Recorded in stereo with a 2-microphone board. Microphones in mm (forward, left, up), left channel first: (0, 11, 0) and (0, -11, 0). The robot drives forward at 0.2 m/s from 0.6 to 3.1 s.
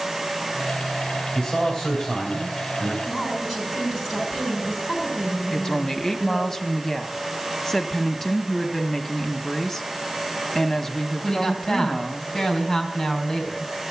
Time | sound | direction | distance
1.4 | a man speaking | 10° left (ahead or behind) | 3 m
3.0 | a woman speaking | 10° right (ahead or behind) | 7 m
5.5 | a woman speaking | 20° left (ahead or behind) | 0.9 m
11.2 | a woman speaking | 10° left (ahead or behind) | 4 m